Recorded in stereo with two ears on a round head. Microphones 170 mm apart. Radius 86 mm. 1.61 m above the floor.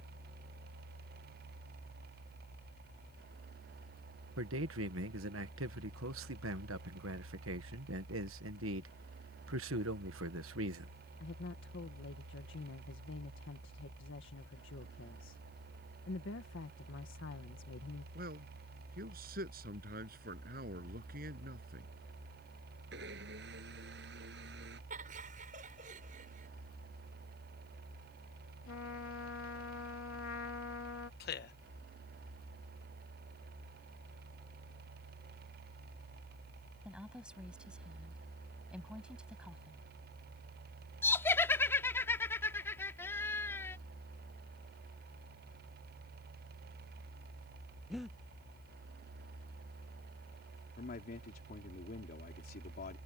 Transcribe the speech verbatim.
For daydreaming is an activity closely bound up in gratification and is, indeed, pursued only for this reason. I have not told Lady Georgina of his vain attempt to take possession of her jewel case, and the bare fact of my silence made him... Well, he'll sit sometimes for an hour looking at nothing. Clear. Then Athos raised his hand, and pointing to the coffin, From my vantage point in the window, I could see the body.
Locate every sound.
4.4 s a man speaking: 70° right (ahead or behind)
11.2 s a woman speaking: 70° left (ahead or behind)
18.1 s a man speaking: 50° right (ahead or behind)
22.9 s a blender: 55° right (ahead or behind)
24.9 s laughter: 40° right (ahead or behind)
28.7 s a trumpet: 75° left (ahead or behind)
31.2 s a man speaking: 55° left (ahead or behind)
36.9 s a woman speaking: 5° right (ahead or behind)
41.0 s laughter: 15° left (ahead or behind)
47.9 s breathing: centre (ahead or behind)
50.8 s a man speaking: 50° left (ahead or behind)